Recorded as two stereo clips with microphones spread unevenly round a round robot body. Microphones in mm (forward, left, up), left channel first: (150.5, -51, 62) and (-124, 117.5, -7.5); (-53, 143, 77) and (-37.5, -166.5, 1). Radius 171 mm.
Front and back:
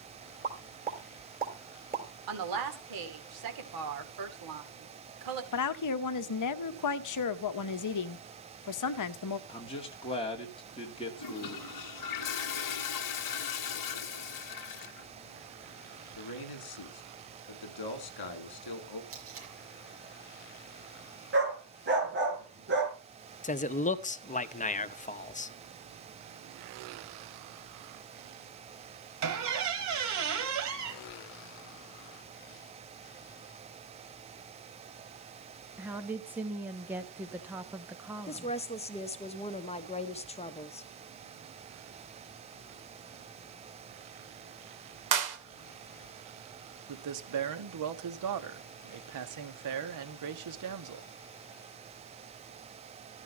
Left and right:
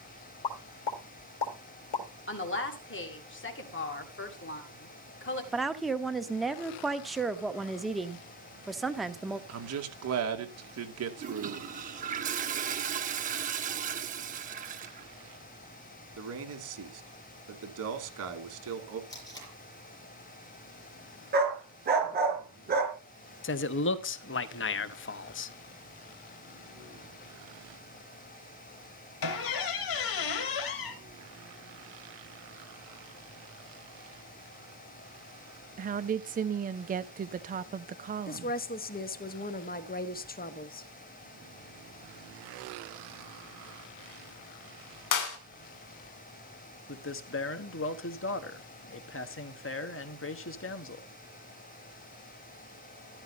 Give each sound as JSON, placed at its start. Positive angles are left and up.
{"t": 0.4, "sound": "a pop", "azimuth_deg": 90, "distance_m": 2.5}
{"t": 2.3, "sound": "a woman speaking", "azimuth_deg": 150, "distance_m": 2.5}
{"t": 5.5, "sound": "a woman speaking", "azimuth_deg": -10, "distance_m": 0.9}
{"t": 9.5, "sound": "a man speaking", "azimuth_deg": -110, "distance_m": 2.0}
{"t": 11.2, "sound": "a toilet flushing", "azimuth_deg": -45, "distance_m": 1.2}
{"t": 16.2, "sound": "a man speaking", "azimuth_deg": -55, "distance_m": 2.0}
{"t": 19.1, "sound": "tape being pulled", "azimuth_deg": 170, "distance_m": 6.5}
{"t": 21.3, "sound": "a dog barking", "azimuth_deg": -150, "distance_m": 4.0}
{"t": 23.4, "sound": "a man speaking", "azimuth_deg": 40, "distance_m": 0.8}
{"t": 29.2, "sound": "a squeak", "azimuth_deg": 110, "distance_m": 1.9}
{"t": 35.8, "sound": "a woman speaking", "azimuth_deg": -135, "distance_m": 0.7}
{"t": 38.3, "sound": "a woman speaking", "azimuth_deg": 40, "distance_m": 1.0}
{"t": 45.1, "sound": "a clap", "azimuth_deg": 125, "distance_m": 2.5}
{"t": 46.9, "sound": "a man speaking", "azimuth_deg": 150, "distance_m": 1.3}